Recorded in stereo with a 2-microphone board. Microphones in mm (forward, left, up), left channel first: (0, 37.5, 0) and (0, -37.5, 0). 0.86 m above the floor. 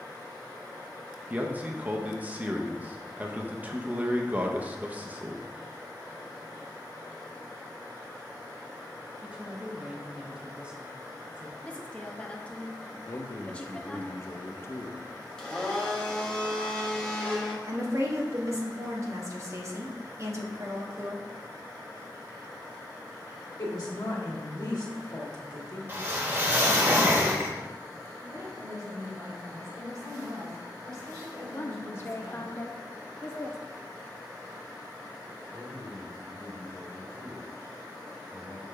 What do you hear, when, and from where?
1.3 s a man speaking: 20° right (ahead or behind), 0.7 m
9.2 s a woman speaking: 15° right (ahead or behind), 1.1 m
11.6 s a woman speaking: 15° left (ahead or behind), 0.8 m
13.1 s a man speaking: 35° left (ahead or behind), 0.6 m
15.4 s a blender: 10° left (ahead or behind), 1.8 m
17.6 s a woman speaking: 45° right (ahead or behind), 1.1 m
23.6 s a woman speaking: 55° left (ahead or behind), 1.9 m
25.9 s a whoosh: 30° right (ahead or behind), 1.2 m
28.2 s a woman speaking: 60° right (ahead or behind), 3 m
31.5 s a woman speaking: 35° left (ahead or behind), 0.9 m
35.5 s a man speaking: 60° right (ahead or behind), 3 m